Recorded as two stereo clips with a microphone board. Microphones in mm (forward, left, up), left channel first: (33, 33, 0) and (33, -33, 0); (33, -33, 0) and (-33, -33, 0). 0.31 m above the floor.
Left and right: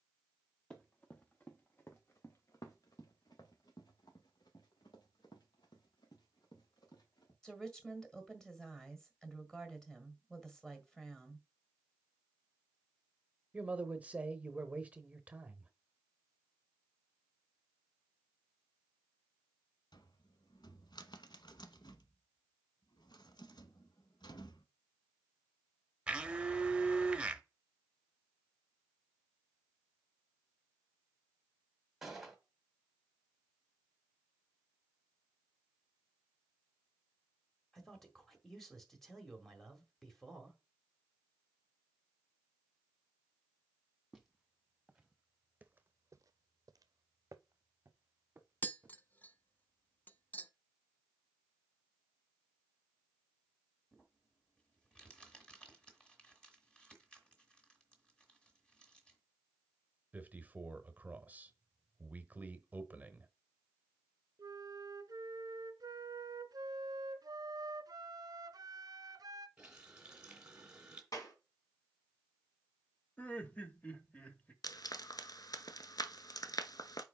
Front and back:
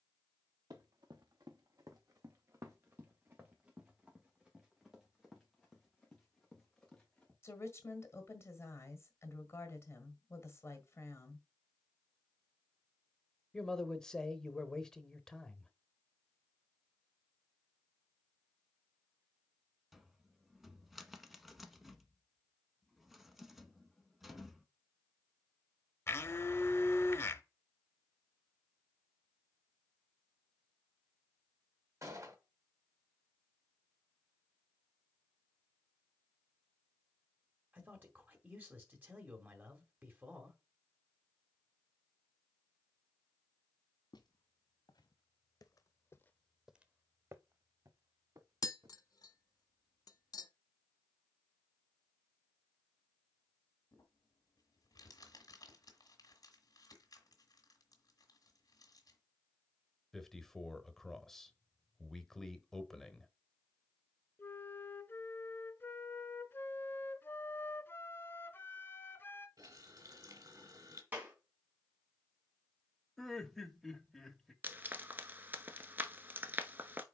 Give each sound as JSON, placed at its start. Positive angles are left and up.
{"t": 0.7, "sound": "running footsteps", "azimuth_deg": 165, "distance_m": 1.8}
{"t": 7.4, "sound": "a woman speaking", "azimuth_deg": 10, "distance_m": 1.8}
{"t": 13.5, "sound": "a man speaking", "azimuth_deg": -65, "distance_m": 0.9}
{"t": 19.9, "sound": "a cupboard door", "azimuth_deg": 90, "distance_m": 0.8}
{"t": 26.1, "sound": "a blender", "azimuth_deg": -25, "distance_m": 0.7}
{"t": 32.0, "sound": "a gunshot", "azimuth_deg": -175, "distance_m": 1.9}
{"t": 37.7, "sound": "a man speaking", "azimuth_deg": 170, "distance_m": 1.5}
{"t": 44.1, "sound": "footsteps", "azimuth_deg": 0, "distance_m": 1.7}
{"t": 48.6, "sound": "tapping", "azimuth_deg": 25, "distance_m": 0.6}
{"t": 53.9, "sound": "crumpling", "azimuth_deg": 15, "distance_m": 1.8}
{"t": 60.1, "sound": "a man speaking", "azimuth_deg": -80, "distance_m": 0.9}
{"t": 64.4, "sound": "a flute", "azimuth_deg": -60, "distance_m": 0.5}
{"t": 69.6, "sound": "a running tap", "azimuth_deg": -165, "distance_m": 2.5}
{"t": 71.1, "sound": "a clap", "azimuth_deg": 120, "distance_m": 2.5}
{"t": 73.2, "sound": "laughter", "azimuth_deg": 85, "distance_m": 1.0}
{"t": 74.6, "sound": "frying", "azimuth_deg": 115, "distance_m": 0.7}